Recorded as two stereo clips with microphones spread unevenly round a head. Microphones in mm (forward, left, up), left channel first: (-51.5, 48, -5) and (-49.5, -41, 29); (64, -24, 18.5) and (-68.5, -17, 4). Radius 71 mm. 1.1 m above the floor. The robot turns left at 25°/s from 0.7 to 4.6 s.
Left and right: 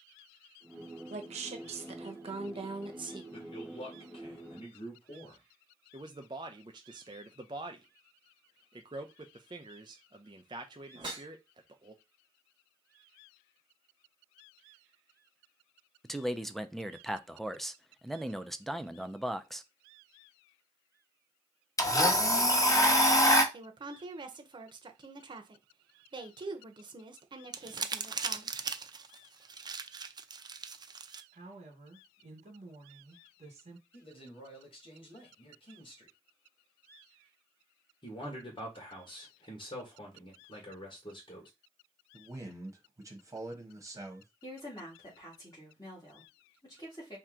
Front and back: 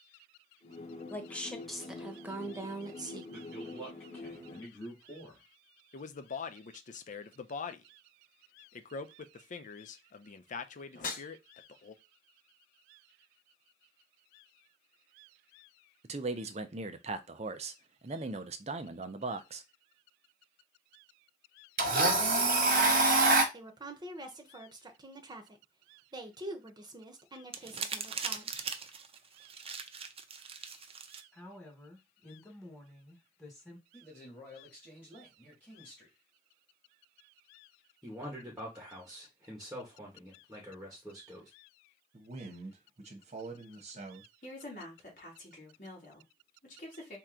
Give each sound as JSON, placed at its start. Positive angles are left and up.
{"t": 1.1, "sound": "a woman speaking", "azimuth_deg": -80, "distance_m": 1.0}
{"t": 3.3, "sound": "a man speaking", "azimuth_deg": 95, "distance_m": 2.5}
{"t": 5.9, "sound": "a man speaking", "azimuth_deg": -25, "distance_m": 0.6}
{"t": 10.9, "sound": "a whoosh", "azimuth_deg": -25, "distance_m": 1.1}
{"t": 16.0, "sound": "a man speaking", "azimuth_deg": 160, "distance_m": 0.7}
{"t": 21.8, "sound": "a blender", "azimuth_deg": 145, "distance_m": 1.4}
{"t": 23.5, "sound": "a woman speaking", "azimuth_deg": -135, "distance_m": 0.9}
{"t": 27.5, "sound": "crumpling", "azimuth_deg": -140, "distance_m": 0.6}
{"t": 31.3, "sound": "a woman speaking", "azimuth_deg": -95, "distance_m": 1.3}
{"t": 33.9, "sound": "a man speaking", "azimuth_deg": 75, "distance_m": 2.5}
{"t": 38.0, "sound": "a man speaking", "azimuth_deg": 90, "distance_m": 1.6}
{"t": 42.1, "sound": "a man speaking", "azimuth_deg": -145, "distance_m": 1.0}
{"t": 44.4, "sound": "a woman speaking", "azimuth_deg": 35, "distance_m": 2.0}